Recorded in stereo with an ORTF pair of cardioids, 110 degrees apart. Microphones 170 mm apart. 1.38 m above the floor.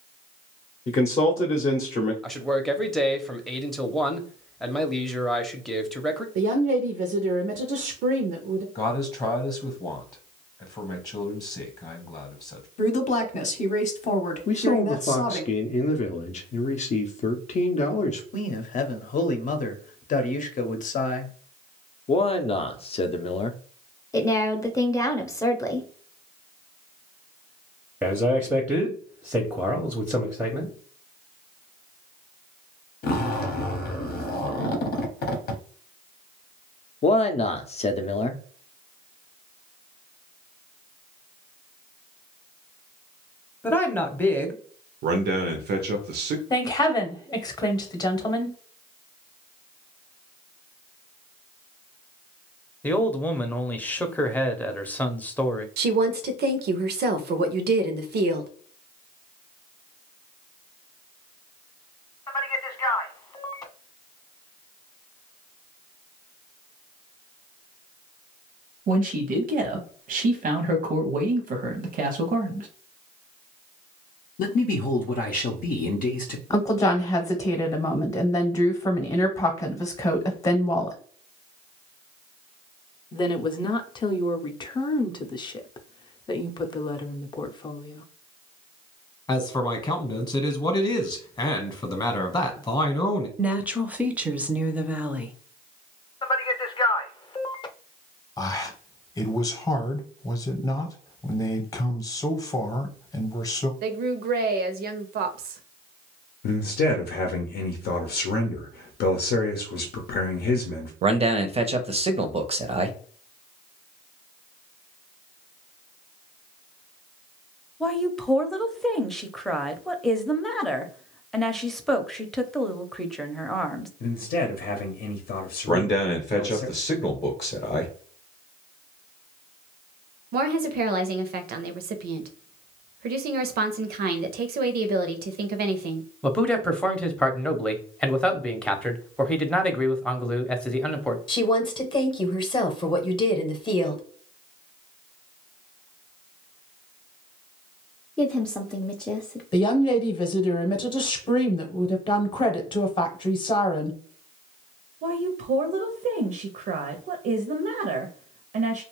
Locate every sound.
0.9 s a man speaking: 35° left, 0.7 m
2.2 s a man speaking: straight ahead, 0.7 m
6.3 s a woman speaking: 70° right, 0.6 m
8.8 s a man speaking: 20° left, 0.9 m
12.8 s a woman speaking: 45° left, 0.8 m
14.5 s a man speaking: 40° left, 0.5 m
18.3 s a man speaking: 45° left, 0.7 m
22.1 s a man speaking: 35° left, 0.5 m
24.1 s a woman speaking: 20° left, 0.7 m
28.0 s a man speaking: 5° right, 0.7 m
33.0 s a zipper: 60° left, 0.8 m
37.0 s a man speaking: 35° left, 0.5 m
43.6 s a woman speaking: 10° left, 0.8 m
45.0 s a man speaking: 70° right, 0.6 m
46.5 s a woman speaking: 20° left, 0.9 m
52.8 s a man speaking: 10° left, 0.7 m
55.8 s a woman speaking: 65° right, 0.6 m
62.3 s a man speaking: 20° left, 1.0 m
68.9 s a man speaking: 55° right, 0.7 m
74.4 s a man speaking: 55° left, 0.5 m
76.5 s a woman speaking: 25° left, 0.9 m
83.1 s a woman speaking: 25° left, 0.6 m
89.3 s a man speaking: 25° left, 1.0 m
93.4 s a woman speaking: 10° right, 0.6 m
96.2 s a man speaking: 30° left, 0.7 m
98.4 s a man speaking: 20° left, 0.9 m
103.8 s a woman speaking: 65° right, 0.7 m
106.4 s a man speaking: 70° left, 0.6 m
111.0 s a man speaking: 35° right, 0.6 m
117.8 s a woman speaking: straight ahead, 0.6 m
124.0 s a man speaking: 55° left, 0.7 m
125.7 s a man speaking: 30° left, 0.8 m
130.3 s a woman speaking: 65° right, 0.7 m
136.2 s a man speaking: 5° left, 0.7 m
141.3 s a woman speaking: 30° left, 0.9 m
148.2 s a woman speaking: 5° left, 0.5 m
149.5 s a woman speaking: 30° left, 0.9 m
155.0 s a woman speaking: 60° right, 0.7 m